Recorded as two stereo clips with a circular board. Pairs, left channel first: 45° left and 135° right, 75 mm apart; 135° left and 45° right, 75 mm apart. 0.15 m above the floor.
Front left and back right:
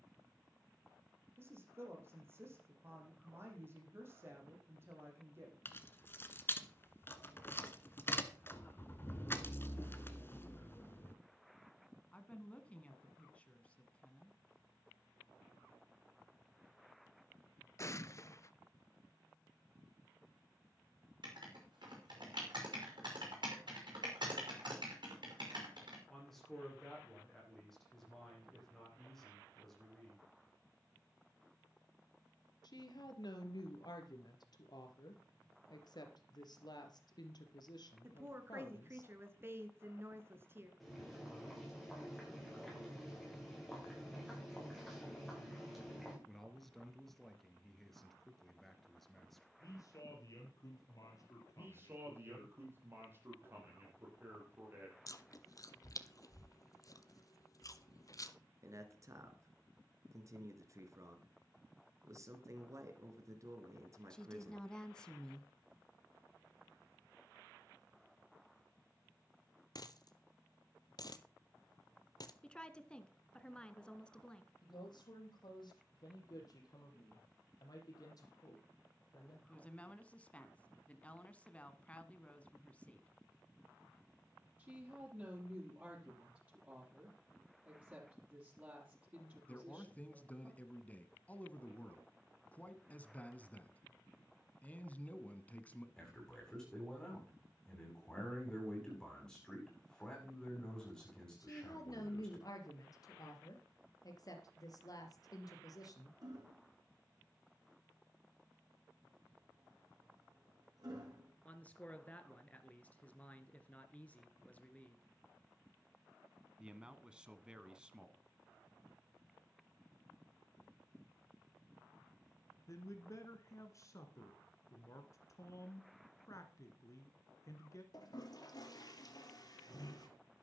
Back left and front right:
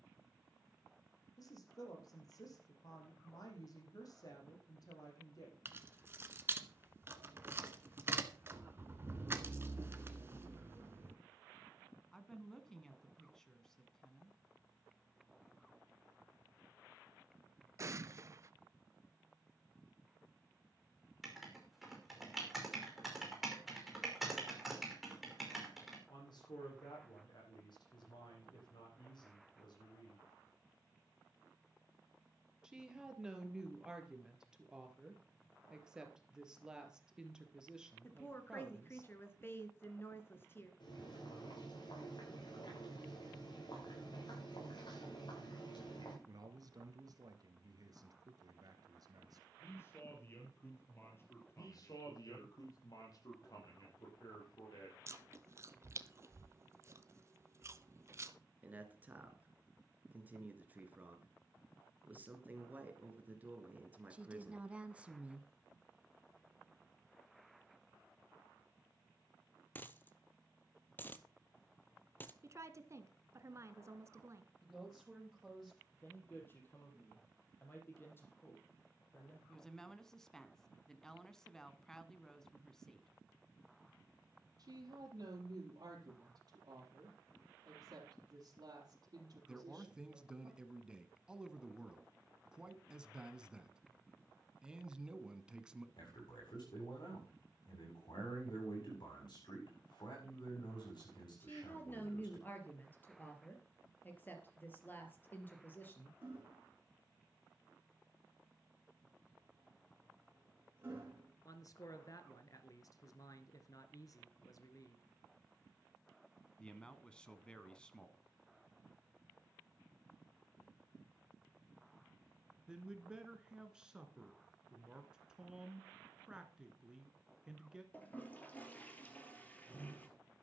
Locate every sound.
1.4 s a woman speaking: 165° left, 6 m
5.7 s keys jangling: straight ahead, 1.4 m
12.1 s a woman speaking: 70° left, 1.2 m
17.8 s an explosion: straight ahead, 0.6 m
21.2 s writing: 135° right, 5.5 m
26.1 s a man speaking: 130° left, 8 m
32.6 s a woman speaking: 35° left, 3 m
38.0 s a woman speaking: straight behind, 2.5 m
40.8 s boiling: 135° left, 7.5 m
46.3 s a man speaking: 40° right, 2.5 m
49.6 s a man speaking: 80° left, 3.5 m
51.5 s a man speaking: 170° left, 5.5 m
55.1 s chewing: 5° left, 0.9 m
58.6 s a man speaking: 105° right, 2.5 m
64.1 s a woman speaking: 15° right, 1.3 m
69.8 s a dropped coin: 70° left, 1.0 m
72.4 s a woman speaking: 25° right, 1.5 m
74.6 s a woman speaking: 45° left, 6.5 m
75.9 s a man speaking: 75° left, 5 m
79.5 s a woman speaking: 65° left, 1.1 m
84.6 s a woman speaking: 75° right, 5 m
89.5 s a man speaking: 15° left, 1.4 m
96.0 s a man speaking: 125° left, 9.5 m
101.4 s a woman speaking: 75° left, 3.5 m
106.2 s hammering: 105° right, 5 m
111.5 s a man speaking: 110° left, 1.9 m
116.6 s a man speaking: straight behind, 1.2 m
122.7 s a man speaking: 30° left, 1.6 m
127.9 s a toilet flushing: 70° left, 2 m